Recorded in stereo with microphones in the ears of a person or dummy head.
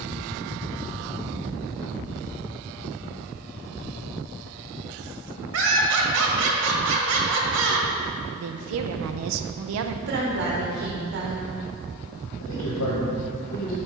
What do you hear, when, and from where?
5.5 s laughter: 80° right, 1.6 m
8.4 s a woman speaking: 75° right (ahead or behind), 0.6 m
10.1 s a woman speaking: 55° right (ahead or behind), 1.1 m
12.4 s a man speaking: 70° left (ahead or behind), 1.6 m